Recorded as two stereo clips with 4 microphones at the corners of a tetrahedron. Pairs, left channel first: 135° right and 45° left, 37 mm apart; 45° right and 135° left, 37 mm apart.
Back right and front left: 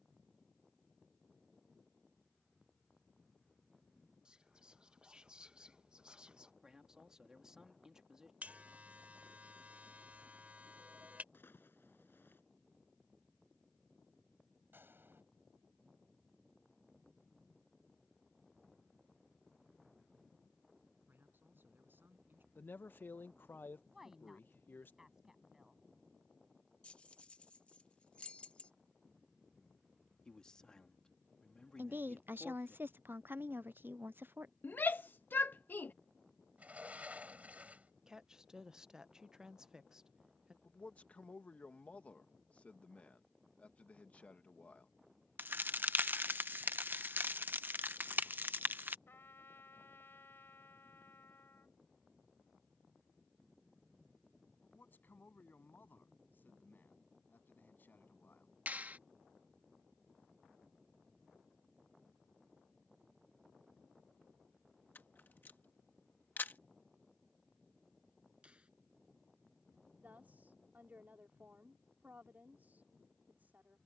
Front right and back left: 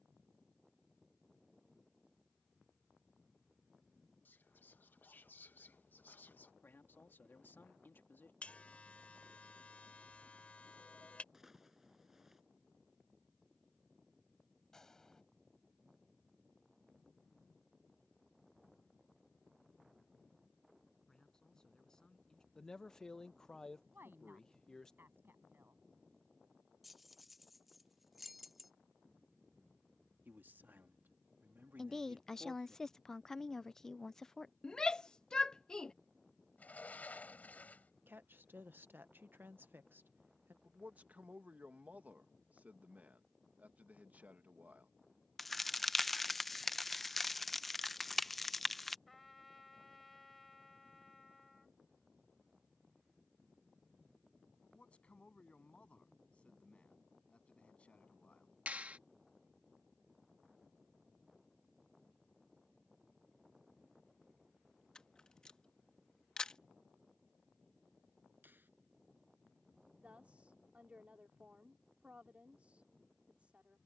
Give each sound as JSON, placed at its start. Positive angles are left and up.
{"t": 4.2, "sound": "whispering", "azimuth_deg": -20}
{"t": 6.6, "sound": "a man speaking", "azimuth_deg": -25}
{"t": 8.4, "sound": "a buzzer", "azimuth_deg": 0}
{"t": 11.3, "sound": "a splash", "azimuth_deg": -145}
{"t": 14.7, "sound": "a gunshot", "azimuth_deg": 30}
{"t": 21.1, "sound": "a man speaking", "azimuth_deg": 25}
{"t": 22.6, "sound": "a man speaking", "azimuth_deg": -120}
{"t": 23.9, "sound": "a woman speaking", "azimuth_deg": 125}
{"t": 26.8, "sound": "keys jangling", "azimuth_deg": -145}
{"t": 30.2, "sound": "a man speaking", "azimuth_deg": 155}
{"t": 31.8, "sound": "a woman speaking", "azimuth_deg": 30}
{"t": 34.6, "sound": "a shout", "azimuth_deg": -115}
{"t": 36.6, "sound": "a sliding door", "azimuth_deg": -5}
{"t": 38.1, "sound": "a woman speaking", "azimuth_deg": 115}
{"t": 40.6, "sound": "a man speaking", "azimuth_deg": 175}
{"t": 45.4, "sound": "a crack", "azimuth_deg": 35}
{"t": 49.1, "sound": "a trumpet", "azimuth_deg": -135}
{"t": 54.6, "sound": "a man speaking", "azimuth_deg": -105}
{"t": 58.7, "sound": "a clap", "azimuth_deg": 85}
{"t": 65.0, "sound": "a camera shutter", "azimuth_deg": -115}
{"t": 68.4, "sound": "a finger snap", "azimuth_deg": 105}
{"t": 70.0, "sound": "a woman speaking", "azimuth_deg": 80}